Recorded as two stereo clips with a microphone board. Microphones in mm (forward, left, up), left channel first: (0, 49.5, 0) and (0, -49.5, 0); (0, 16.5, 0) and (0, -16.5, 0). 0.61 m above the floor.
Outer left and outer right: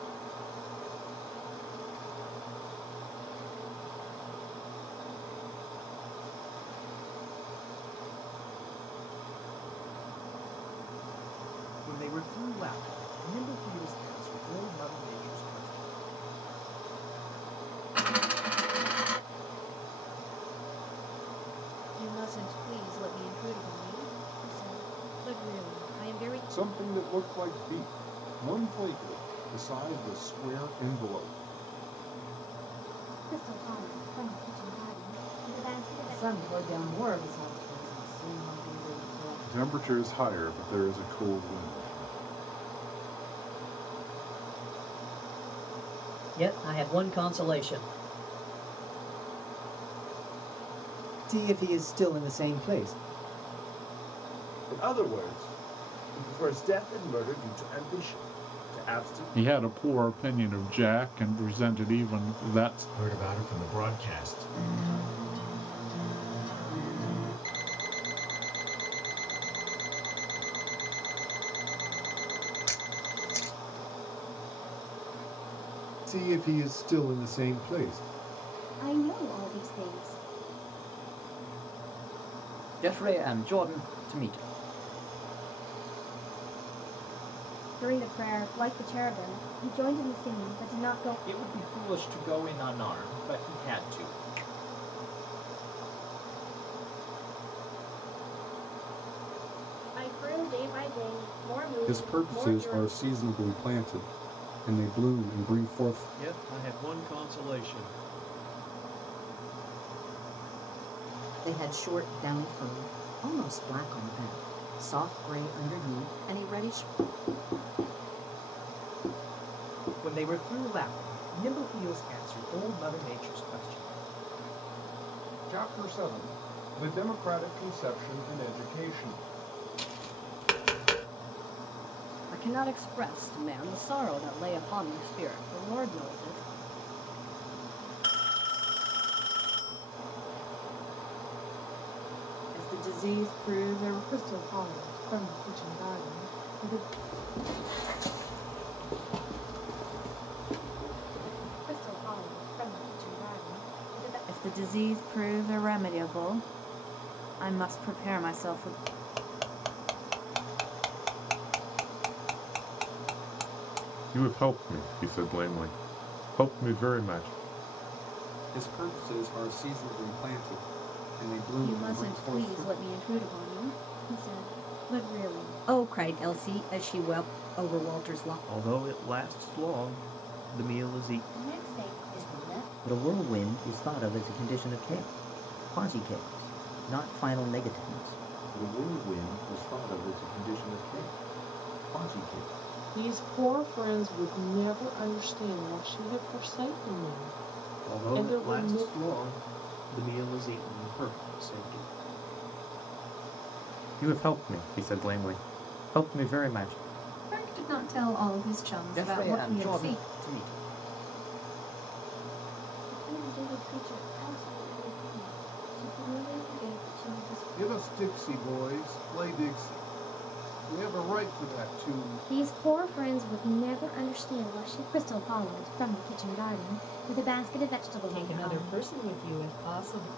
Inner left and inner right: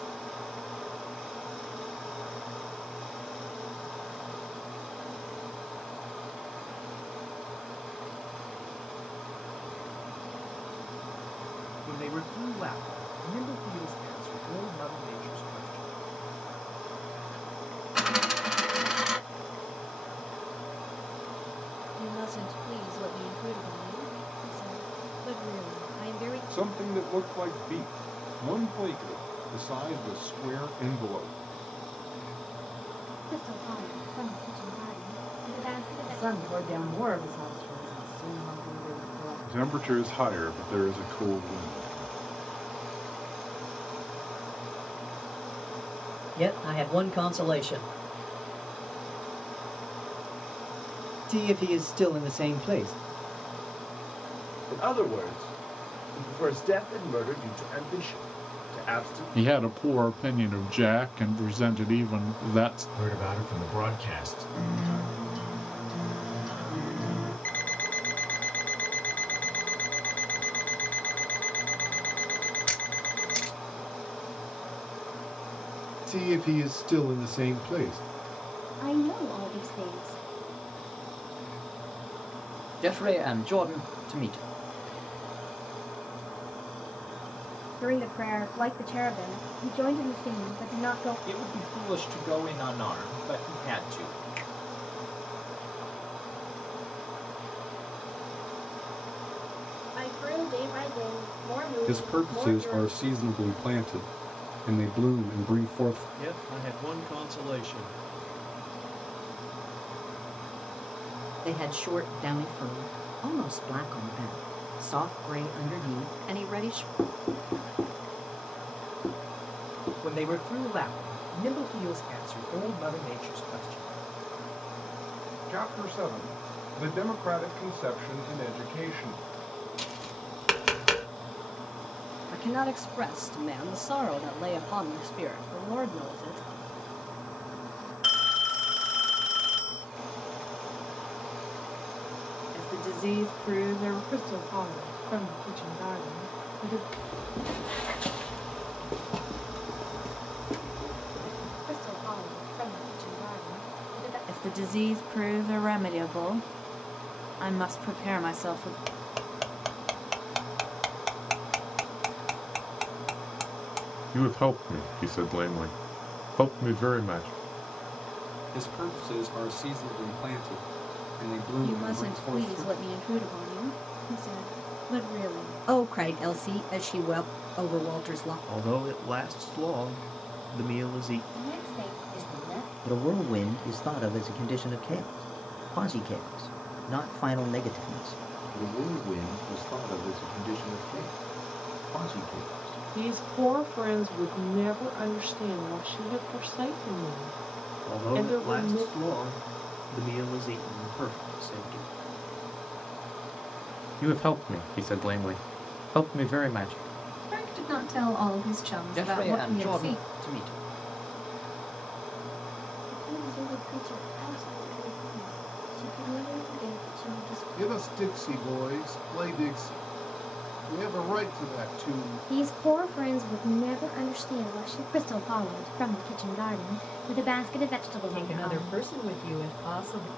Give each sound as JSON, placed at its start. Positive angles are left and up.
{"t": 11.9, "sound": "a man speaking", "side_deg": 30, "distance_m": 0.8}
{"t": 17.9, "sound": "a dropped coin", "side_deg": -15, "distance_m": 1.0}
{"t": 22.0, "sound": "a woman speaking", "side_deg": -5, "distance_m": 0.8}
{"t": 26.5, "sound": "a man speaking", "side_deg": -40, "distance_m": 0.8}
{"t": 33.3, "sound": "a woman speaking", "side_deg": 15, "distance_m": 1.3}
{"t": 36.1, "sound": "a woman speaking", "side_deg": -35, "distance_m": 1.5}
{"t": 39.5, "sound": "a man speaking", "side_deg": -35, "distance_m": 1.0}
{"t": 46.4, "sound": "a man speaking", "side_deg": 10, "distance_m": 0.9}
{"t": 51.3, "sound": "a man speaking", "side_deg": -30, "distance_m": 0.8}
{"t": 54.7, "sound": "a man speaking", "side_deg": 30, "distance_m": 1.3}
{"t": 59.4, "sound": "a man speaking", "side_deg": -20, "distance_m": 0.6}
{"t": 63.0, "sound": "a man speaking", "side_deg": -20, "distance_m": 2.5}
{"t": 64.5, "sound": "a guitar", "side_deg": -15, "distance_m": 2.5}
{"t": 67.5, "sound": "an alarm clock", "side_deg": 65, "distance_m": 0.6}
{"t": 72.7, "sound": "a camera shutter", "side_deg": 25, "distance_m": 1.0}
{"t": 76.1, "sound": "a man speaking", "side_deg": -30, "distance_m": 1.0}
{"t": 78.8, "sound": "a woman speaking", "side_deg": 30, "distance_m": 1.2}
{"t": 82.8, "sound": "a man speaking", "side_deg": -20, "distance_m": 0.7}
{"t": 87.8, "sound": "a woman speaking", "side_deg": 35, "distance_m": 0.7}
{"t": 91.3, "sound": "a man speaking", "side_deg": 15, "distance_m": 1.2}
{"t": 94.4, "sound": "a finger snap", "side_deg": 45, "distance_m": 1.2}
{"t": 100.0, "sound": "a woman speaking", "side_deg": -15, "distance_m": 1.8}
{"t": 101.9, "sound": "a man speaking", "side_deg": -30, "distance_m": 0.7}
{"t": 106.2, "sound": "a man speaking", "side_deg": -15, "distance_m": 0.7}
{"t": 111.4, "sound": "a woman speaking", "side_deg": -35, "distance_m": 0.8}
{"t": 117.0, "sound": "knocking", "side_deg": 45, "distance_m": 0.9}
{"t": 120.0, "sound": "a man speaking", "side_deg": 10, "distance_m": 1.1}
{"t": 125.5, "sound": "a man speaking", "side_deg": -45, "distance_m": 1.2}
{"t": 129.8, "sound": "tapping", "side_deg": 5, "distance_m": 0.9}
{"t": 132.3, "sound": "a man speaking", "side_deg": -15, "distance_m": 0.5}
{"t": 138.0, "sound": "a phone ringing", "side_deg": -20, "distance_m": 2.0}
{"t": 142.5, "sound": "a woman speaking", "side_deg": 35, "distance_m": 1.2}
{"t": 144.1, "sound": "a woman speaking", "side_deg": -40, "distance_m": 1.5}
{"t": 146.9, "sound": "footsteps", "side_deg": 40, "distance_m": 1.1}
{"t": 151.7, "sound": "a woman speaking", "side_deg": 10, "distance_m": 1.8}
{"t": 154.3, "sound": "a woman speaking", "side_deg": -25, "distance_m": 0.5}
{"t": 158.9, "sound": "cutlery clinking", "side_deg": 0, "distance_m": 0.7}
{"t": 164.1, "sound": "a man speaking", "side_deg": 20, "distance_m": 0.6}
{"t": 168.5, "sound": "a man speaking", "side_deg": -20, "distance_m": 1.3}
{"t": 171.6, "sound": "a woman speaking", "side_deg": -20, "distance_m": 0.9}
{"t": 175.7, "sound": "a woman speaking", "side_deg": 10, "distance_m": 0.6}
{"t": 178.5, "sound": "a man speaking", "side_deg": -20, "distance_m": 0.5}
{"t": 181.3, "sound": "a woman speaking", "side_deg": 25, "distance_m": 1.6}
{"t": 182.8, "sound": "a man speaking", "side_deg": 20, "distance_m": 0.6}
{"t": 188.5, "sound": "a man speaking", "side_deg": 25, "distance_m": 0.8}
{"t": 192.9, "sound": "a woman speaking", "side_deg": -50, "distance_m": 1.0}
{"t": 197.8, "sound": "a man speaking", "side_deg": 45, "distance_m": 1.3}
{"t": 204.0, "sound": "a man speaking", "side_deg": 25, "distance_m": 0.6}
{"t": 207.3, "sound": "a woman speaking", "side_deg": -25, "distance_m": 2.0}
{"t": 208.9, "sound": "a man speaking", "side_deg": 30, "distance_m": 0.8}
{"t": 212.9, "sound": "a woman speaking", "side_deg": -20, "distance_m": 1.6}
{"t": 217.6, "sound": "a man speaking", "side_deg": 15, "distance_m": 1.3}
{"t": 222.3, "sound": "a woman speaking", "side_deg": 5, "distance_m": 0.7}
{"t": 224.9, "sound": "a woman speaking", "side_deg": 40, "distance_m": 0.7}
{"t": 228.1, "sound": "a woman speaking", "side_deg": 65, "distance_m": 1.3}